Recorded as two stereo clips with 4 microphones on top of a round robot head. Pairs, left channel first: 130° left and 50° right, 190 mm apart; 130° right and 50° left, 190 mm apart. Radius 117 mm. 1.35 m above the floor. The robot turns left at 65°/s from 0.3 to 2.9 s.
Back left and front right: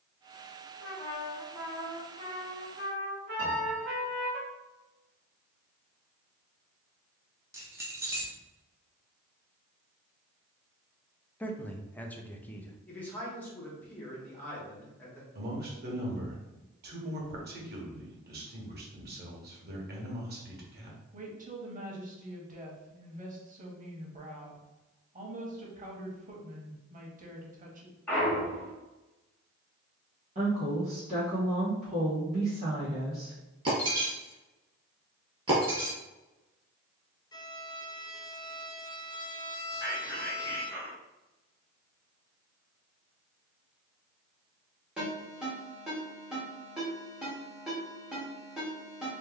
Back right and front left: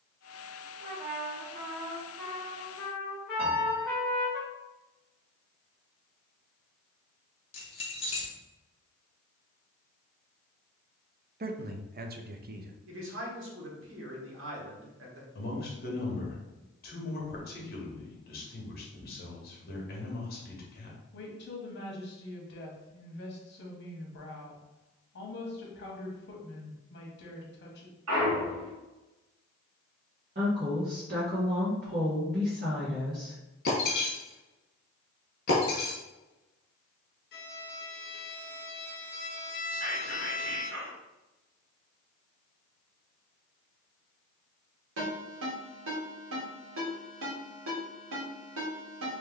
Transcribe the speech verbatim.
If his highness would appear in the island at the Amongst the number, two more particularly distinguished themselves for their animosity to Cat. Wait till the majesty of death invests so mean a brow, almost a powdered footman might dare to touch it. Uncle stuck a long pole beside us. Say to me, Keefer.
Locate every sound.
0.8 s a trumpet: 90° left, 1.2 m; by 4.4 s 45° right, 1.2 m
3.4 s a piano: 15° right, 1.9 m
7.5 s keys jangling: 115° right, 0.5 m
11.4 s a man speaking: 50° left, 0.6 m
12.9 s a man speaking: 50° left, 1.3 m
15.3 s a man speaking: 90° right, 1.4 m
21.1 s a woman speaking: 100° right, 1.4 m
28.1 s a clunk: 45° left, 1.1 m
30.4 s a woman speaking: straight ahead, 1.4 m
33.6 s breaking glass: 105° right, 1.7 m
37.3 s a violin: 160° right, 0.6 m
39.7 s whispering: 50° left, 1.3 m
45.0 s a ringtone: 35° left, 1.7 m